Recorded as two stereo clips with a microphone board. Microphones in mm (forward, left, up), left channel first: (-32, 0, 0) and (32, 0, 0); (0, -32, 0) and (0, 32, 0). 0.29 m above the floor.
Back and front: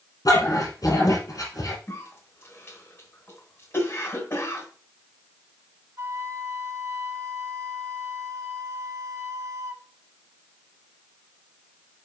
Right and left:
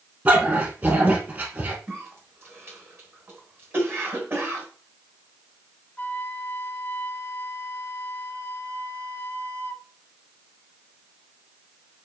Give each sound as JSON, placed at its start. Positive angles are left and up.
{"t": 0.2, "sound": "a dog barking", "azimuth_deg": 150, "distance_m": 3.0}
{"t": 1.9, "sound": "a cough", "azimuth_deg": 135, "distance_m": 2.5}
{"t": 6.0, "sound": "a flute", "azimuth_deg": -25, "distance_m": 1.2}